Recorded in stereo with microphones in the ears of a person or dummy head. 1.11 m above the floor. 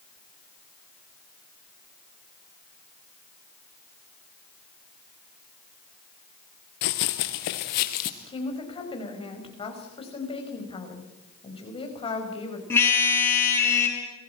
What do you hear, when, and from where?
6.8 s running footsteps: 45° left (ahead or behind), 1.5 m; by 8.1 s 50° left (ahead or behind), 1.8 m
8.2 s a woman speaking: 25° left (ahead or behind), 5 m
12.7 s a car horn: 10° left (ahead or behind), 6 m